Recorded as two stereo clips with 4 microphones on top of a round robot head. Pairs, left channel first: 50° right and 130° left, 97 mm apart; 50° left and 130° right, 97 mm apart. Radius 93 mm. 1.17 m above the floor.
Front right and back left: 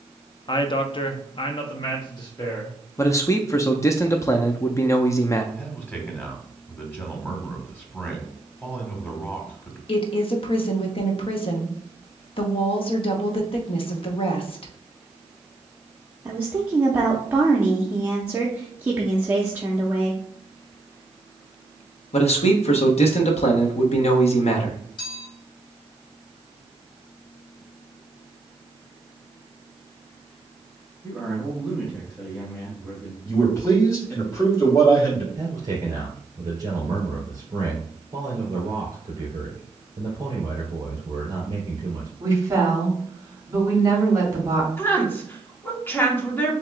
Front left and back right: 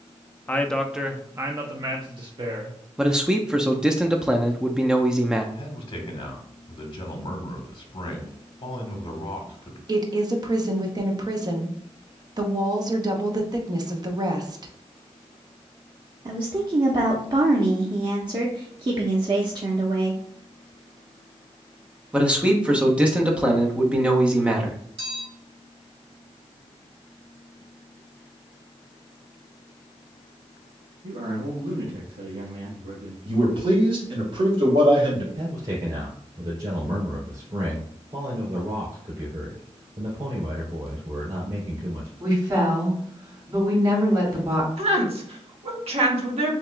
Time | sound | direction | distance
0.5 | a man speaking | 20° right | 0.6 m
3.0 | a man speaking | 55° right | 0.5 m
5.5 | a man speaking | 15° left | 1.5 m
9.9 | a woman speaking | 80° right | 0.9 m
16.2 | a woman speaking | 165° right | 0.8 m
22.1 | a man speaking | 50° right | 1.0 m
25.0 | a bell | 90° right | 2.0 m
31.0 | a man speaking | 145° right | 1.1 m
33.2 | a man speaking | 115° right | 1.8 m
35.3 | a man speaking | 175° left | 2.5 m
42.2 | a woman speaking | 175° right | 2.5 m
44.8 | a woman speaking | 120° right | 1.3 m